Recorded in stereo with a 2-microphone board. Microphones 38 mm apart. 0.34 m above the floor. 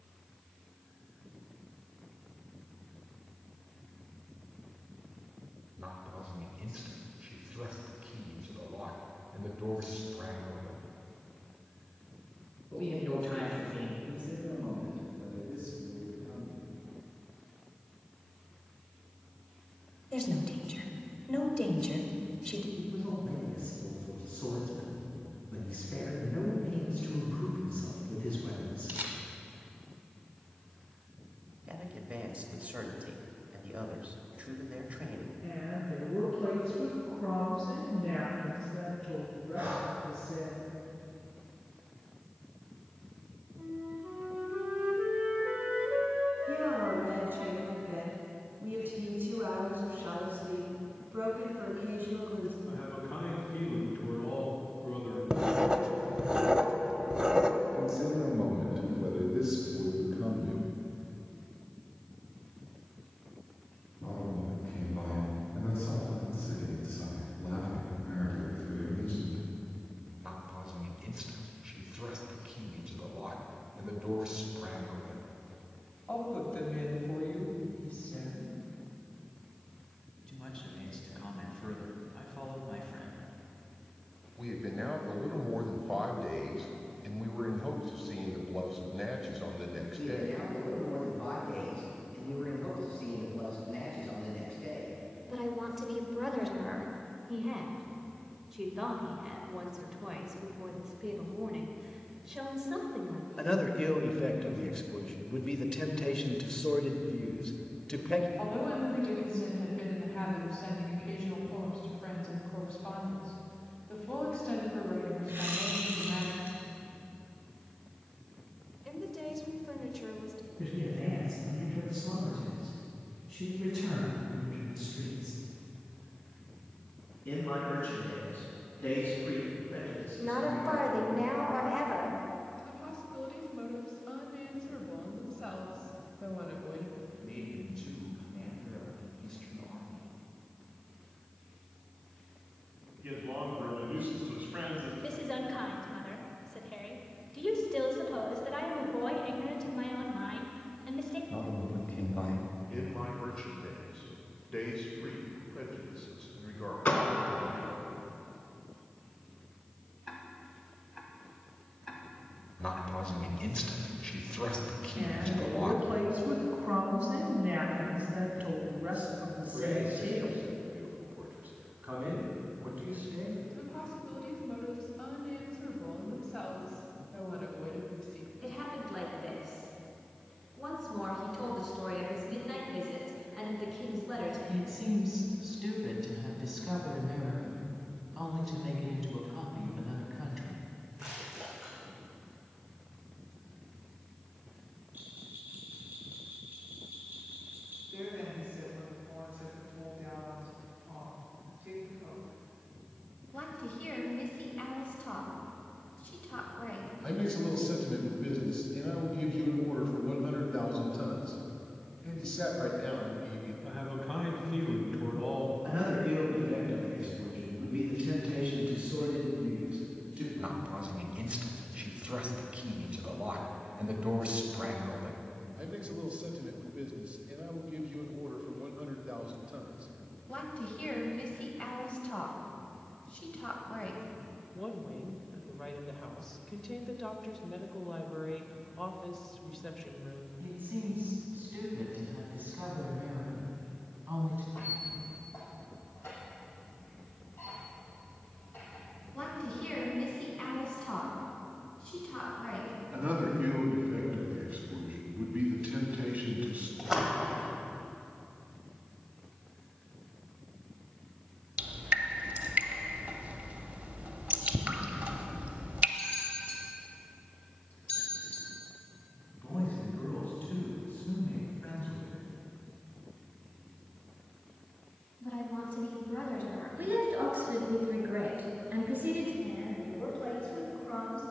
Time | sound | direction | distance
5.8 | a man speaking | 30° right (ahead or behind) | 1.2 m
12.7 | a man speaking | 25° left (ahead or behind) | 4 m
14.0 | a man speaking | 30° right (ahead or behind) | 3.5 m
20.1 | a woman speaking | 25° left (ahead or behind) | 1.2 m
22.8 | a man speaking | 40° left (ahead or behind) | 4 m
28.9 | a camera shutter | 60° right (ahead or behind) | 1.0 m
31.7 | a man speaking | 40° right (ahead or behind) | 1.1 m
35.4 | a woman speaking | 15° left (ahead or behind) | 4 m
39.5 | breathing | 50° right (ahead or behind) | 2 m
43.6 | a flute | 35° right (ahead or behind) | 1.5 m
46.5 | a woman speaking | 65° right (ahead or behind) | 3 m
52.6 | a man speaking | 65° left (ahead or behind) | 2.5 m
55.3 | writing | 25° right (ahead or behind) | 0.6 m
57.7 | a man speaking | 15° right (ahead or behind) | 1.3 m
64.0 | a man speaking | 65° left (ahead or behind) | 4 m
70.2 | a man speaking | 20° right (ahead or behind) | 1.5 m
76.1 | a woman speaking | 50° left (ahead or behind) | 2 m
80.3 | a man speaking | 25° left (ahead or behind) | 1.7 m
84.4 | a man speaking | 5° left (ahead or behind) | 1.1 m
90.0 | a man speaking | 25° left (ahead or behind) | 4.5 m
95.3 | a woman speaking | 5° right (ahead or behind) | 1.1 m
97.3 | a woman speaking | 10° right (ahead or behind) | 1.2 m
103.4 | a man speaking | 20° left (ahead or behind) | 0.8 m
108.4 | a woman speaking | 45° left (ahead or behind) | 1.5 m
115.3 | a whoosh | 75° right (ahead or behind) | 2.5 m
118.8 | a woman speaking | 5° left (ahead or behind) | 0.9 m
120.6 | a man speaking | 5° left (ahead or behind) | 3 m
127.2 | a man speaking | 65° left (ahead or behind) | 3 m
130.2 | a woman speaking | 5° right (ahead or behind) | 1.4 m
132.6 | a woman speaking | 20° left (ahead or behind) | 1.6 m
137.1 | a man speaking | 20° left (ahead or behind) | 1.4 m
143.0 | a man speaking | 45° right (ahead or behind) | 2.5 m
145.0 | a woman speaking | 20° left (ahead or behind) | 1.2 m
151.3 | a man speaking | 45° left (ahead or behind) | 1.2 m
152.7 | a man speaking | 20° left (ahead or behind) | 1.3 m
156.8 | a door slam | 65° left (ahead or behind) | 2.5 m
160.1 | ticking | 10° left (ahead or behind) | 1.5 m
162.6 | a man speaking | 30° left (ahead or behind) | 1.4 m
165.0 | a woman speaking | 40° right (ahead or behind) | 2 m
169.5 | a man speaking | 50° right (ahead or behind) | 2.5 m
173.5 | a woman speaking | 20° left (ahead or behind) | 2 m
178.4 | a woman speaking | 5° left (ahead or behind) | 3 m
184.5 | a woman speaking | centre (ahead or behind) | 2.5 m
191.0 | crushing | 15° right (ahead or behind) | 3.5 m
194.9 | a bell | 60° right (ahead or behind) | 2.5 m
197.9 | a woman speaking | 45° right (ahead or behind) | 4.5 m
203.3 | a woman speaking | 50° left (ahead or behind) | 1.9 m
207.0 | a man speaking | 25° left (ahead or behind) | 2.0 m
213.6 | a man speaking | 10° left (ahead or behind) | 1.9 m
215.6 | a man speaking | 30° right (ahead or behind) | 4 m
220.4 | a man speaking | 35° right (ahead or behind) | 1.4 m
225.6 | a man speaking | 35° right (ahead or behind) | 1.0 m
230.3 | a woman speaking | 40° left (ahead or behind) | 1.5 m
234.5 | a woman speaking | 15° left (ahead or behind) | 0.9 m
240.4 | a woman speaking | 60° right (ahead or behind) | 3 m
244.6 | a squeak | 70° left (ahead or behind) | 3.5 m
249.1 | a woman speaking | 30° left (ahead or behind) | 3.5 m
252.9 | a man speaking | 40° right (ahead or behind) | 1.9 m
256.8 | a splash | 10° right (ahead or behind) | 1.8 m
261.6 | dripping | 45° right (ahead or behind) | 0.6 m
266.0 | a bell | 75° left (ahead or behind) | 3 m
269.3 | a man speaking | 55° left (ahead or behind) | 3 m
275.2 | a woman speaking | 55° left (ahead or behind) | 2.5 m
276.8 | a woman speaking | 65° right (ahead or behind) | 2 m
279.4 | a woman speaking | 40° left (ahead or behind) | 2.5 m